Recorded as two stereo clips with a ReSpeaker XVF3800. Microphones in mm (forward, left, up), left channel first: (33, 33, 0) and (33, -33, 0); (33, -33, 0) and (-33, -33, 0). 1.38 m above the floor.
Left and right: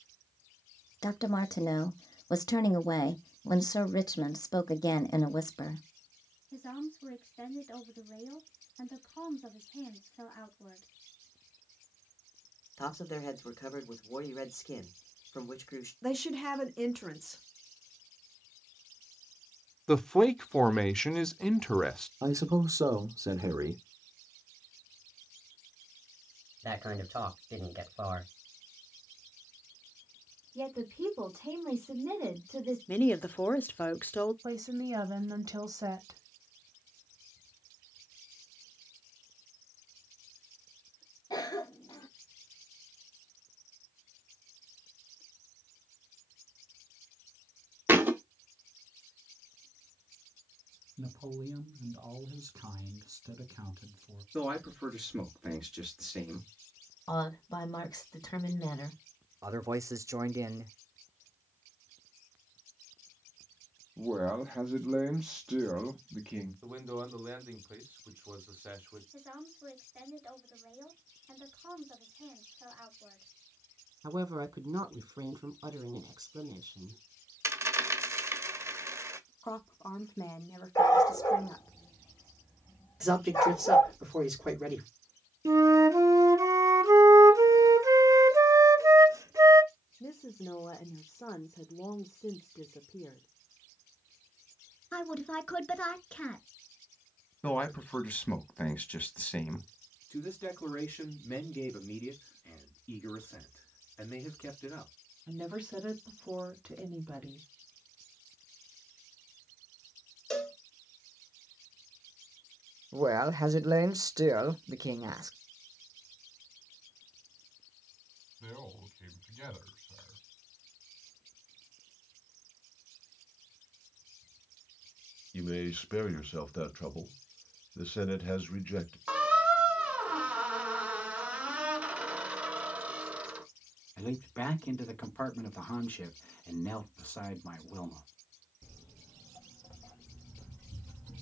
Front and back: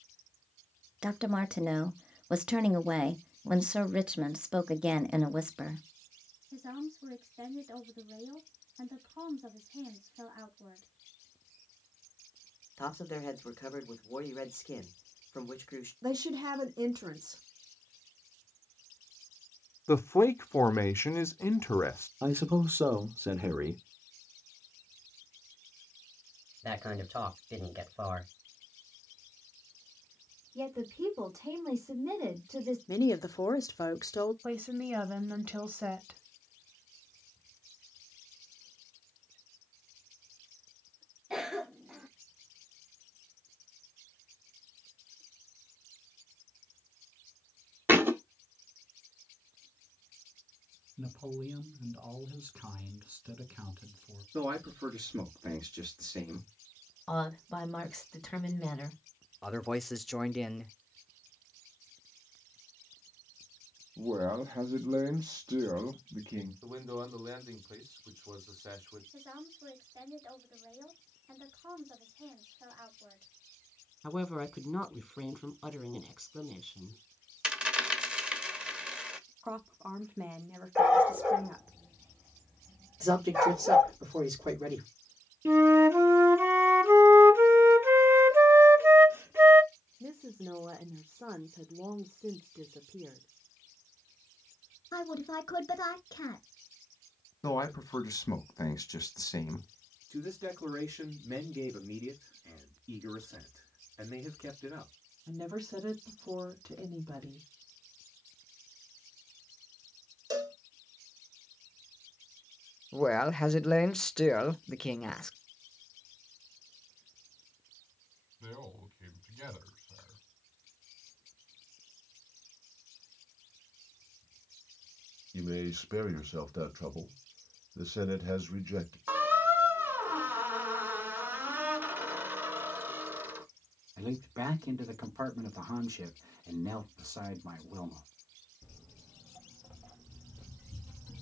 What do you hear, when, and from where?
1.0 s a woman speaking: 105° left, 0.8 m
6.5 s a woman speaking: 150° left, 2.5 m
12.8 s a man speaking: 50° left, 1.4 m
16.0 s a woman speaking: straight behind, 0.9 m
19.9 s a man speaking: 10° left, 0.5 m
22.2 s a man speaking: 125° right, 0.8 m
26.6 s a man speaking: 135° right, 1.9 m
30.6 s a woman speaking: 145° right, 2 m
32.9 s a woman speaking: 25° left, 0.7 m
34.4 s a woman speaking: 115° right, 1.2 m
41.3 s a cough: 100° left, 0.8 m
47.9 s a thud: 140° right, 1.0 m
51.0 s a man speaking: 120° right, 1.9 m
54.3 s a man speaking: 170° right, 3.5 m
57.1 s a woman speaking: 85° left, 1.5 m
59.4 s a man speaking: 90° right, 0.6 m
64.0 s a man speaking: 170° right, 1.1 m
66.6 s a man speaking: 155° right, 1.8 m
69.1 s a woman speaking: 165° right, 4 m
74.0 s a woman speaking: 95° right, 1.0 m
77.4 s a dropped coin: 110° right, 1.0 m
79.4 s a woman speaking: 115° left, 1.3 m
80.8 s a dog barking: 110° left, 3.5 m
83.0 s a man speaking: 170° right, 4 m
85.5 s a flute: 125° right, 0.7 m
90.0 s a woman speaking: 125° left, 0.9 m
94.9 s a woman speaking: 20° left, 1.4 m
97.4 s a man speaking: 25° left, 1.2 m
100.1 s a man speaking: 150° left, 2.5 m
105.3 s a woman speaking: 165° right, 2.5 m
110.3 s a cowbell: 170° left, 1.3 m
112.9 s a man speaking: 80° right, 0.5 m
118.4 s a man speaking: 175° right, 4.5 m
125.3 s a man speaking: 160° left, 1.3 m
129.1 s a squeak: 150° right, 0.7 m
134.0 s a man speaking: 155° left, 1.4 m
138.6 s footsteps: 100° left, 2 m; by 141.2 s 150° left, 2 m